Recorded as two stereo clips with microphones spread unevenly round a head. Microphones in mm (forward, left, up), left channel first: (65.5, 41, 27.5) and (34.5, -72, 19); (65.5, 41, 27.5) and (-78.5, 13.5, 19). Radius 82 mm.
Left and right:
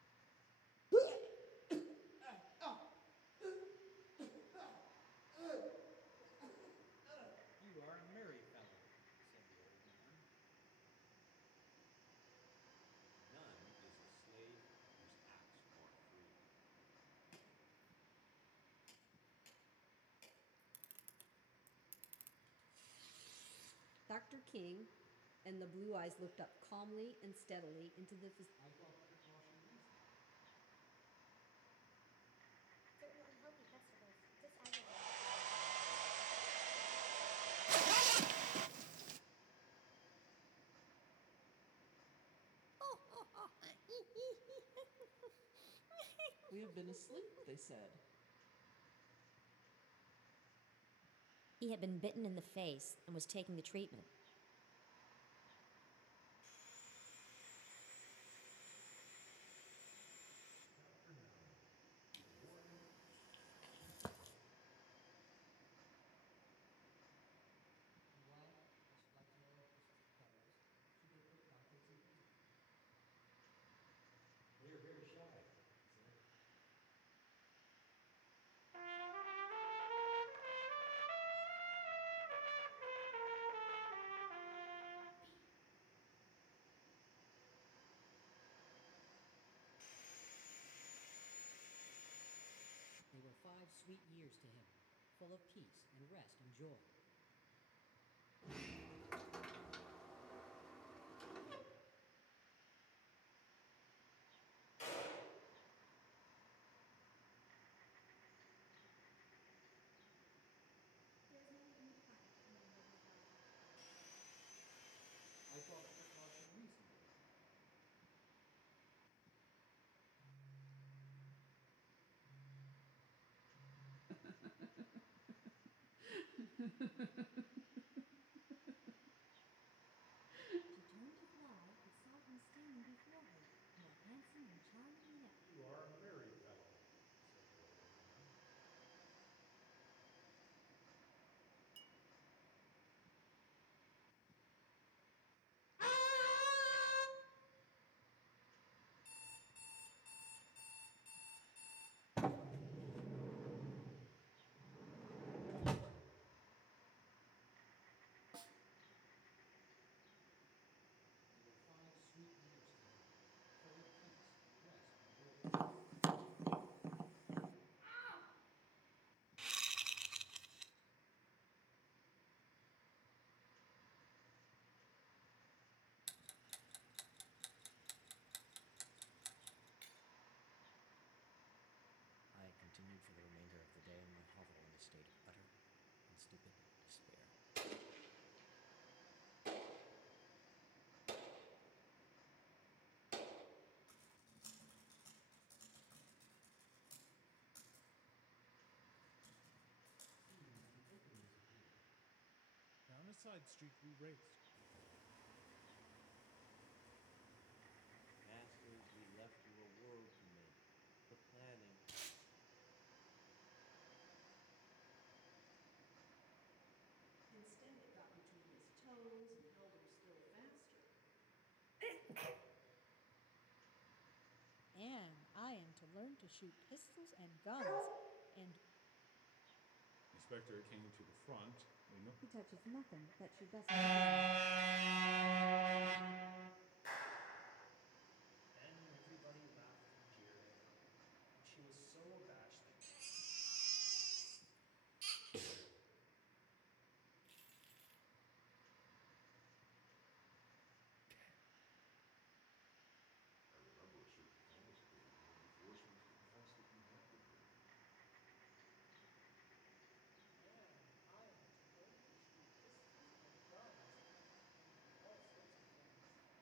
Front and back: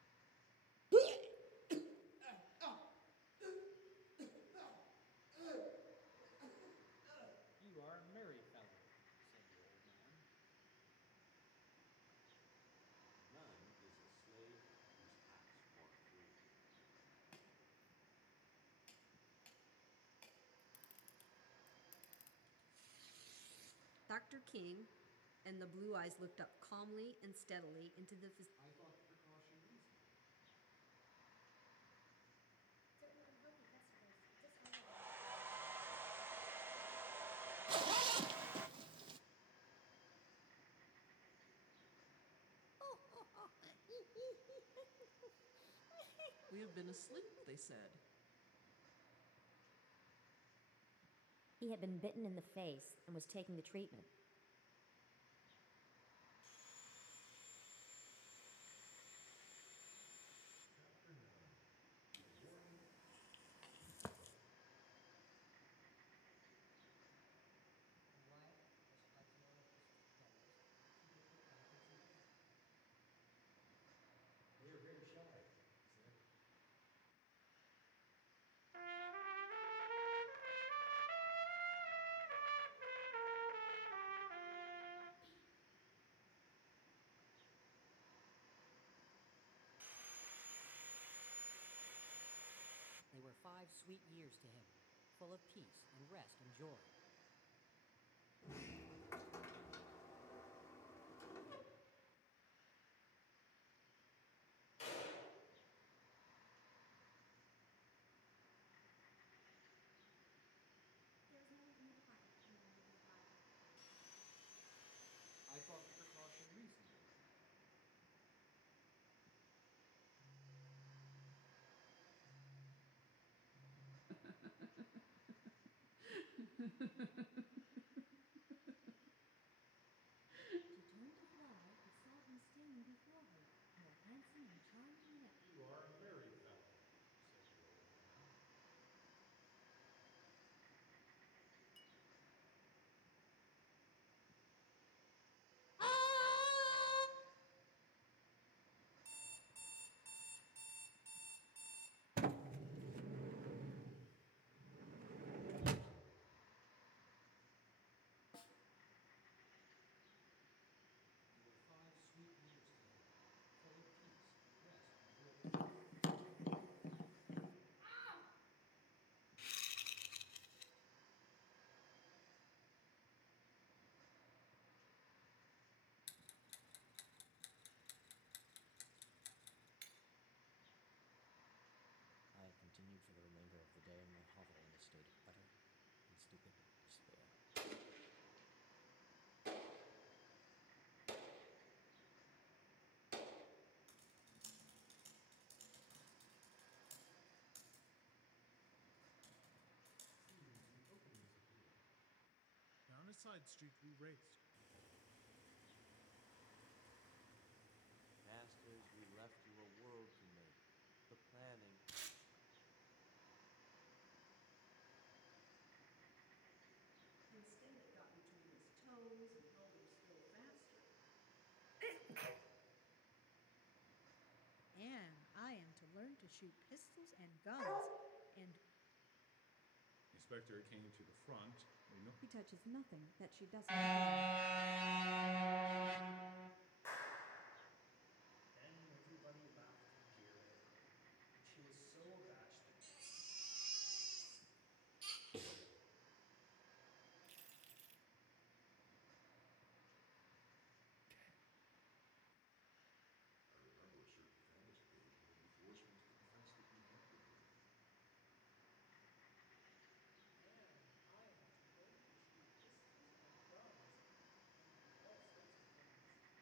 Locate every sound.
0.9 s a shout: 140° left, 0.5 m; by 7.3 s 170° left, 9 m
7.6 s a man speaking: 60° left, 2.5 m
13.2 s a man speaking: 95° right, 3.5 m
17.3 s chopping: 90° left, 4 m
20.7 s a camera shutter: 30° right, 1.2 m
22.5 s tearing paper: 130° right, 1.5 m
24.1 s a woman speaking: 160° right, 0.8 m
28.6 s a man speaking: 115° left, 4.5 m
33.0 s a woman speaking: 20° right, 2.5 m
34.6 s a hair dryer: 90° right, 0.6 m
37.7 s a zipper: 105° right, 0.6 m
42.8 s laughter: 50° right, 0.7 m
46.5 s a woman speaking: 160° right, 1.2 m
51.6 s a woman speaking: 90° right, 0.6 m
56.4 s sawing: 65° left, 4.5 m
60.8 s a man speaking: 145° right, 8.5 m
62.1 s crushing: 60° left, 0.9 m
63.6 s tapping: 105° left, 4.5 m
68.1 s a man speaking: 165° right, 9.5 m
74.6 s a man speaking: 125° left, 7.5 m
78.7 s a trumpet: 145° right, 1.1 m
85.2 s whispering: 70° left, 7 m
89.8 s sawing: 110° left, 0.6 m
93.1 s a man speaking: 115° left, 1.0 m
98.4 s a sliding door: 10° left, 1.1 m
104.8 s a gunshot: 55° left, 6.5 m
111.3 s a woman speaking: 145° right, 2.5 m
113.8 s sawing: 60° left, 2.5 m
115.5 s a man speaking: 110° left, 2.5 m
120.0 s a phone buzzing: 175° left, 8.5 m
124.1 s laughter: 135° right, 1.1 m
130.7 s a woman speaking: 130° right, 1.8 m
135.4 s a man speaking: 140° left, 5.5 m
141.8 s a clink: 75° right, 0.9 m
145.8 s a scream: 70° left, 1.7 m
149.1 s an alarm clock: 120° left, 3.5 m
152.2 s a sliding door: 160° left, 0.9 m
158.3 s a snare drum: 55° right, 1.4 m
161.3 s a man speaking: 175° right, 7 m
165.4 s tapping: 35° right, 0.9 m
167.8 s a shout: 130° left, 6 m
169.4 s a whoosh: 20° right, 0.9 m
176.1 s ticking: 20° right, 1.2 m
179.8 s breaking glass: 175° left, 2.5 m
182.3 s a man speaking: 110° right, 1.0 m
187.6 s an explosion: 130° right, 3 m
193.9 s typing on a keyboard: 140° left, 6.5 m
200.2 s a man speaking: 80° left, 6 m
202.9 s a man speaking: 150° right, 0.8 m
204.5 s boiling: 150° left, 6 m
208.2 s a man speaking: 125° left, 1.2 m
211.9 s tape being pulled: 160° right, 2 m
217.3 s a woman speaking: 150° right, 9.5 m
221.8 s a sneeze: 145° right, 1.5 m
224.7 s a woman speaking: 30° left, 0.7 m
227.6 s a dog barking: 100° left, 5.5 m
230.1 s a man speaking: 140° right, 1.3 m
232.2 s a woman speaking: straight behind, 0.7 m
233.7 s a car horn: 90° right, 3.5 m
236.8 s a clap: 85° left, 6 m
238.6 s a man speaking: 130° right, 7 m
242.8 s a baby crying: 105° right, 3.5 m
245.3 s breathing: 110° right, 3 m
247.2 s keys jangling: 165° left, 1.1 m
251.1 s whispering: 125° right, 0.7 m
253.5 s a man speaking: 170° left, 3.5 m
260.4 s a woman speaking: 45° left, 7.5 m